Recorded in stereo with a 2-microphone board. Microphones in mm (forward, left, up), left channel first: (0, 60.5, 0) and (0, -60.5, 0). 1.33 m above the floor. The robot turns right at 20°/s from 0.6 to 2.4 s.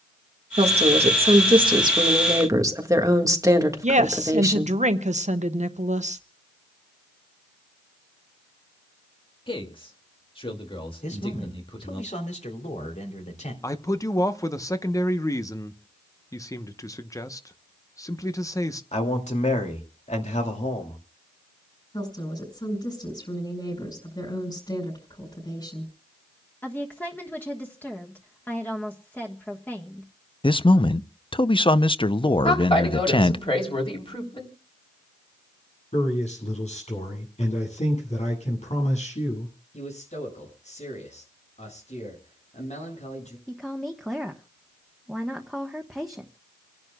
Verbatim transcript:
Helston was at some distance from any neighbors of their own standard of yes, cultivation. Yes, and to drink, assented Nicholas. Pigs, shrilled the girls, this indignantly putting off. We saw Mister Lord enter the tent. I put you off with a secondary reason, he seemed to suggest. Simply to say... I want to marry and have a home. Helston was at some distance from any neighbors of their own standard of cultivation. Of the excitement which had disturbed, I had almost said profaned. This moment, Toby saw Mister Lord enter the tent. Not praiseworthy improvement. Curious little story, and I think that I can promise you... He was stoical, serious, austere, a melancholy... You call me Clara. Why not call her patient?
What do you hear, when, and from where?
0.6 s a woman speaking: 65° right, 1.6 m; by 4.8 s 30° right, 1.6 m
3.8 s a woman speaking: 75° right (ahead or behind), 1.1 m
9.5 s a man speaking: 45° left (ahead or behind), 2.5 m
11.0 s a man speaking: 80° left, 3 m
13.6 s a man speaking: 25° left (ahead or behind), 0.9 m
18.9 s a man speaking: 70° left (ahead or behind), 2.5 m
21.9 s a woman speaking: 35° left (ahead or behind), 5.5 m
26.6 s a woman speaking: 15° left (ahead or behind), 1.3 m
30.4 s a man speaking: 45° left (ahead or behind), 0.6 m
32.5 s a woman speaking: 50° left (ahead or behind), 3.5 m
35.9 s a man speaking: 65° left (ahead or behind), 9 m
39.7 s a man speaking: 75° left (ahead or behind), 7.5 m
43.5 s a woman speaking: centre (ahead or behind), 1.0 m